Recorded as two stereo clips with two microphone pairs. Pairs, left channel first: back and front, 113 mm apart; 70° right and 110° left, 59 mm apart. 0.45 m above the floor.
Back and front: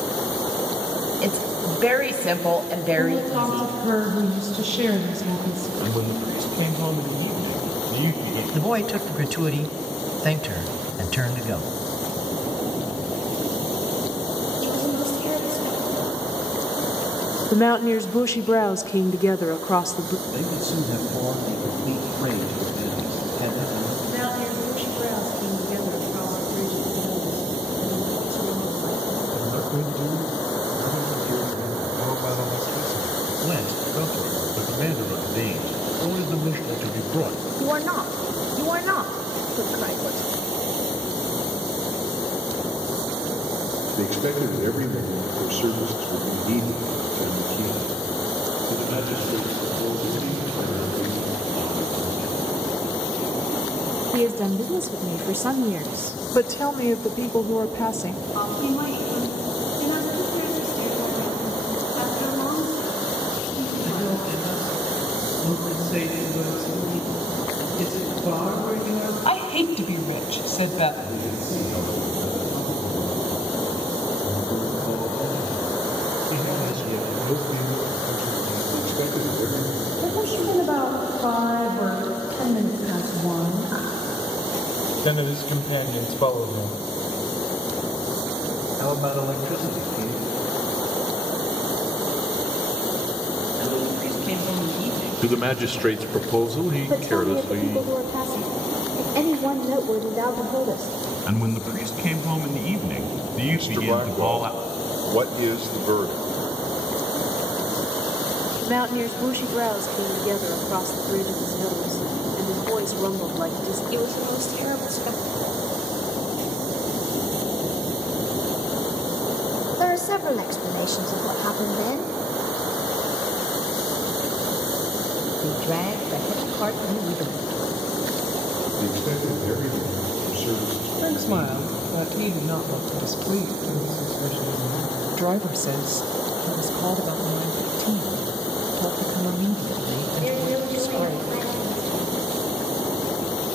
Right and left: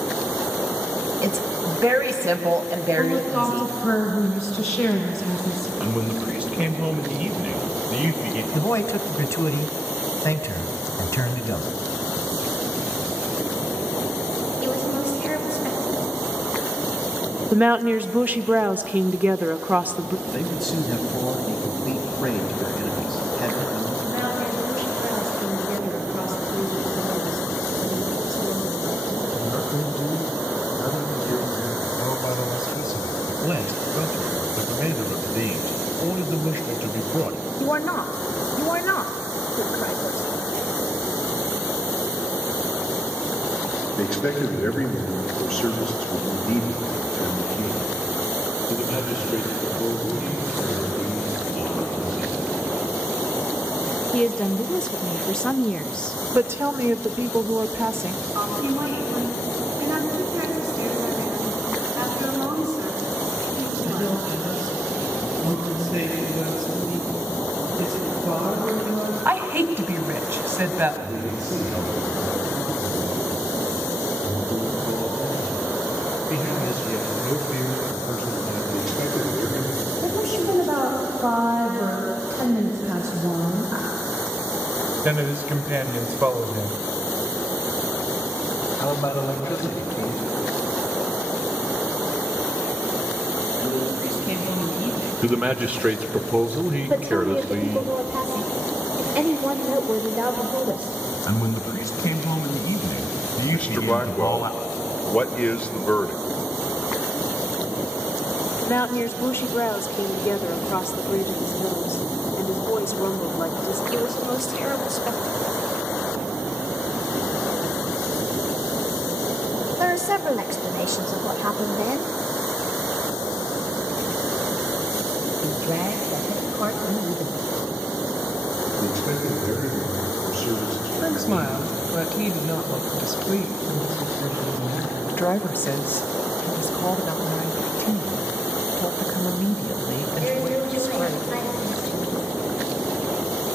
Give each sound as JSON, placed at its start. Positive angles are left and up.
{"t": 1.2, "sound": "a woman speaking", "azimuth_deg": 75, "distance_m": 2.0}
{"t": 3.0, "sound": "a woman speaking", "azimuth_deg": 25, "distance_m": 5.0}
{"t": 5.8, "sound": "a man speaking", "azimuth_deg": 40, "distance_m": 1.7}
{"t": 8.5, "sound": "a man speaking", "azimuth_deg": -80, "distance_m": 1.6}
{"t": 14.6, "sound": "a woman speaking", "azimuth_deg": 35, "distance_m": 5.5}
{"t": 17.5, "sound": "a woman speaking", "azimuth_deg": 140, "distance_m": 0.8}
{"t": 20.3, "sound": "a man speaking", "azimuth_deg": 15, "distance_m": 3.0}
{"t": 24.0, "sound": "a woman speaking", "azimuth_deg": 80, "distance_m": 7.0}
{"t": 29.3, "sound": "a man speaking", "azimuth_deg": 30, "distance_m": 6.5}
{"t": 32.0, "sound": "a man speaking", "azimuth_deg": -50, "distance_m": 2.0}
{"t": 33.4, "sound": "a man speaking", "azimuth_deg": 70, "distance_m": 2.0}
{"t": 37.6, "sound": "a woman speaking", "azimuth_deg": -50, "distance_m": 1.3}
{"t": 44.0, "sound": "a man speaking", "azimuth_deg": 5, "distance_m": 4.5}
{"t": 48.7, "sound": "a man speaking", "azimuth_deg": 35, "distance_m": 9.5}
{"t": 54.1, "sound": "a woman speaking", "azimuth_deg": -30, "distance_m": 0.7}
{"t": 56.3, "sound": "a woman speaking", "azimuth_deg": 120, "distance_m": 1.0}
{"t": 58.4, "sound": "a woman speaking", "azimuth_deg": 125, "distance_m": 5.0}
{"t": 63.8, "sound": "a man speaking", "azimuth_deg": 85, "distance_m": 9.5}
{"t": 69.2, "sound": "a woman speaking", "azimuth_deg": 155, "distance_m": 2.0}
{"t": 71.0, "sound": "a man speaking", "azimuth_deg": 110, "distance_m": 6.5}
{"t": 76.3, "sound": "a man speaking", "azimuth_deg": 45, "distance_m": 8.0}
{"t": 78.7, "sound": "a man speaking", "azimuth_deg": 25, "distance_m": 8.5}
{"t": 80.0, "sound": "a woman speaking", "azimuth_deg": 75, "distance_m": 3.5}
{"t": 85.0, "sound": "a man speaking", "azimuth_deg": 155, "distance_m": 1.9}
{"t": 88.8, "sound": "a man speaking", "azimuth_deg": -25, "distance_m": 3.0}
{"t": 93.6, "sound": "a man speaking", "azimuth_deg": 85, "distance_m": 7.5}
{"t": 95.2, "sound": "a man speaking", "azimuth_deg": 85, "distance_m": 1.3}
{"t": 96.9, "sound": "a woman speaking", "azimuth_deg": 55, "distance_m": 1.5}
{"t": 101.3, "sound": "a man speaking", "azimuth_deg": -70, "distance_m": 2.0}
{"t": 103.5, "sound": "a man speaking", "azimuth_deg": -10, "distance_m": 1.2}
{"t": 108.6, "sound": "a woman speaking", "azimuth_deg": -55, "distance_m": 1.4}
{"t": 113.9, "sound": "a woman speaking", "azimuth_deg": 15, "distance_m": 1.9}
{"t": 119.8, "sound": "a woman speaking", "azimuth_deg": 125, "distance_m": 1.3}
{"t": 125.4, "sound": "a woman speaking", "azimuth_deg": 80, "distance_m": 1.4}
{"t": 128.8, "sound": "a man speaking", "azimuth_deg": 75, "distance_m": 8.0}
{"t": 131.0, "sound": "a woman speaking", "azimuth_deg": 25, "distance_m": 2.5}
{"t": 133.7, "sound": "a man speaking", "azimuth_deg": 130, "distance_m": 8.5}
{"t": 135.1, "sound": "a woman speaking", "azimuth_deg": -20, "distance_m": 1.6}
{"t": 140.2, "sound": "a woman speaking", "azimuth_deg": 25, "distance_m": 8.5}